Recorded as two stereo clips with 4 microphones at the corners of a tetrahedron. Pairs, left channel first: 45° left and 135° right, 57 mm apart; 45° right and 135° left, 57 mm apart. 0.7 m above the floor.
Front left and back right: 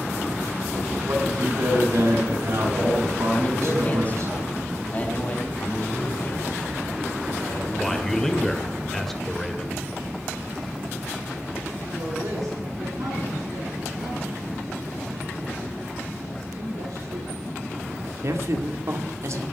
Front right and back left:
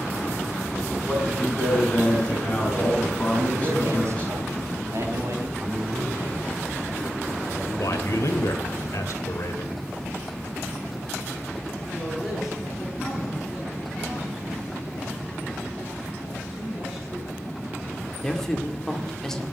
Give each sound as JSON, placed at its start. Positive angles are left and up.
{"t": 1.1, "sound": "a man speaking", "azimuth_deg": -110, "distance_m": 5.0}
{"t": 3.3, "sound": "a man speaking", "azimuth_deg": 105, "distance_m": 4.5}
{"t": 5.6, "sound": "a man speaking", "azimuth_deg": 75, "distance_m": 6.0}
{"t": 7.8, "sound": "a man speaking", "azimuth_deg": -40, "distance_m": 2.5}
{"t": 11.9, "sound": "a woman speaking", "azimuth_deg": -130, "distance_m": 9.5}
{"t": 18.2, "sound": "a man speaking", "azimuth_deg": -125, "distance_m": 1.9}